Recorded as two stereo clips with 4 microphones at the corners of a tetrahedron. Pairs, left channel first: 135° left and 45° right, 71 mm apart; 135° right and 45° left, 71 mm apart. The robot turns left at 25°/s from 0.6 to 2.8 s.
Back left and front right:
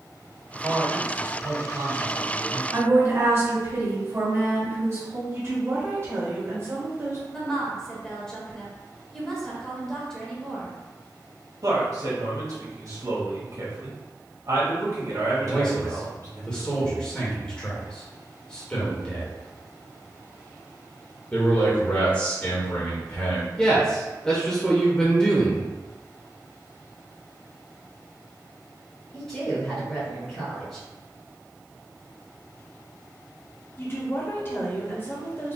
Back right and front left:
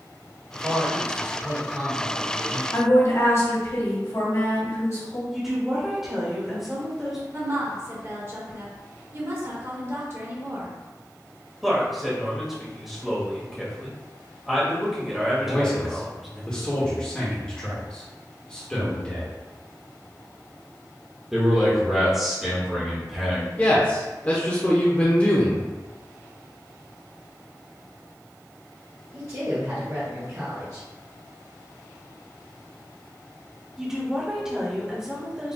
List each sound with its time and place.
0.5 s a man speaking: straight ahead, 1.8 m; by 2.6 s 50° right, 1.8 m
2.7 s a woman speaking: 85° right, 1.8 m; by 5.2 s 90° right, 1.8 m
5.3 s a woman speaking: 35° right, 1.5 m
7.3 s a woman speaking: 60° left, 1.4 m
11.6 s a man speaking: 40° right, 1.6 m
15.4 s a man speaking: 175° left, 1.3 m
21.3 s a man speaking: 120° left, 1.2 m
23.6 s a man speaking: 165° right, 0.9 m
29.1 s a woman speaking: 60° left, 1.6 m
33.8 s a woman speaking: 120° left, 1.3 m